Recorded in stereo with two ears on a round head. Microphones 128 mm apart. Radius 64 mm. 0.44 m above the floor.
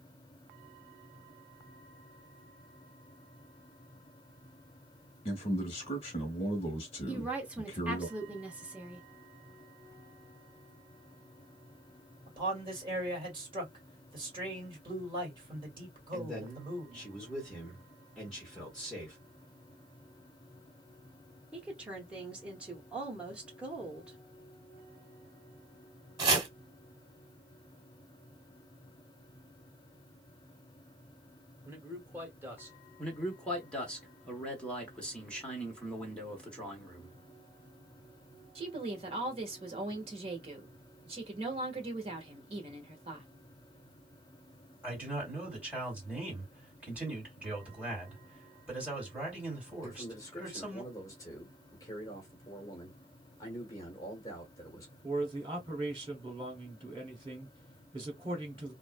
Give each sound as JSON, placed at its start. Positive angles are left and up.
{"t": 5.2, "sound": "a man speaking", "side_deg": 40, "distance_m": 0.9}
{"t": 7.1, "sound": "a woman speaking", "side_deg": -10, "distance_m": 0.7}
{"t": 12.3, "sound": "a man speaking", "side_deg": -35, "distance_m": 1.8}
{"t": 16.1, "sound": "a man speaking", "side_deg": 5, "distance_m": 1.3}
{"t": 21.5, "sound": "a woman speaking", "side_deg": -10, "distance_m": 0.8}
{"t": 26.2, "sound": "chopping", "side_deg": -25, "distance_m": 0.8}
{"t": 31.6, "sound": "a man speaking", "side_deg": -15, "distance_m": 1.0}
{"t": 33.0, "sound": "a man speaking", "side_deg": 5, "distance_m": 1.0}
{"t": 38.5, "sound": "a woman speaking", "side_deg": -40, "distance_m": 1.2}
{"t": 44.8, "sound": "a man speaking", "side_deg": -10, "distance_m": 2.0}
{"t": 49.8, "sound": "a man speaking", "side_deg": 25, "distance_m": 1.3}
{"t": 55.0, "sound": "a man speaking", "side_deg": -30, "distance_m": 1.1}